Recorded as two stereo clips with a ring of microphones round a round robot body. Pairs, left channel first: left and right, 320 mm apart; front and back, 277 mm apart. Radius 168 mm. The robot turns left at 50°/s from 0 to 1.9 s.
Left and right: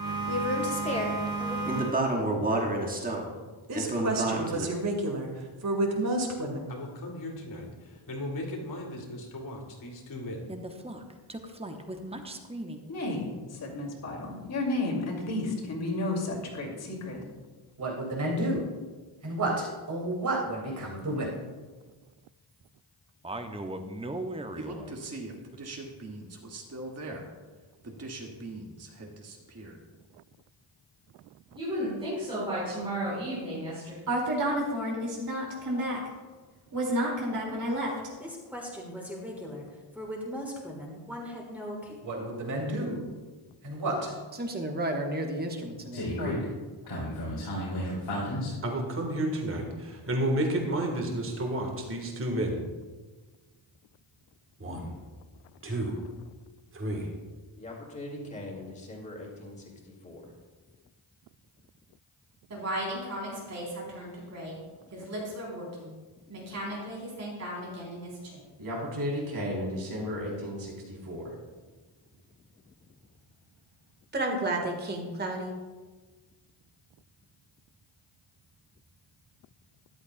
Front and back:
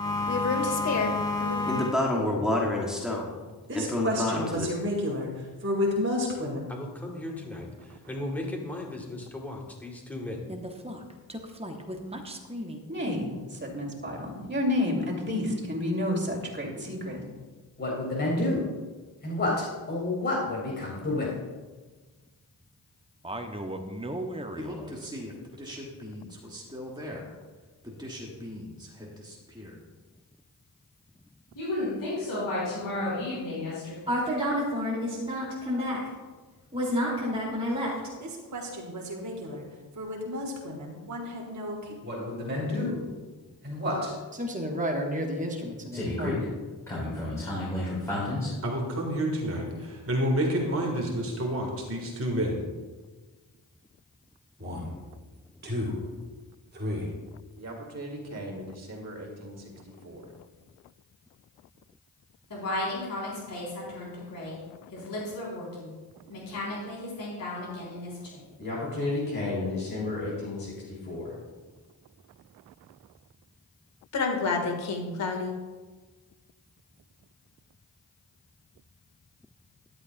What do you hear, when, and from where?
0.3 s a woman speaking: 50° left, 1.9 m; by 1.6 s 10° right, 1.9 m
1.7 s a man speaking: 85° right, 1.4 m; by 4.7 s 95° right, 1.4 m
3.7 s a woman speaking: 130° right, 1.8 m
6.7 s a man speaking: 85° left, 2.5 m
10.5 s a woman speaking: 140° right, 0.9 m
12.9 s a woman speaking: 130° left, 2.5 m
17.8 s a man speaking: 60° right, 3.5 m
23.2 s a man speaking: 140° right, 0.6 m
24.6 s a man speaking: 110° right, 1.6 m
31.6 s a woman speaking: 15° right, 4.5 m
34.1 s a woman speaking: 110° right, 2 m
38.2 s a woman speaking: 175° right, 1.5 m
42.0 s a man speaking: 120° right, 2.5 m
44.3 s a man speaking: 135° right, 1.1 m
45.9 s a man speaking: 80° left, 4 m
48.6 s a man speaking: 140° right, 1.5 m
54.6 s a man speaking: 130° right, 2 m
57.6 s a man speaking: 160° left, 2 m
62.5 s a woman speaking: 45° right, 4 m
68.6 s a man speaking: 60° right, 3.5 m
74.1 s a woman speaking: 30° right, 1.6 m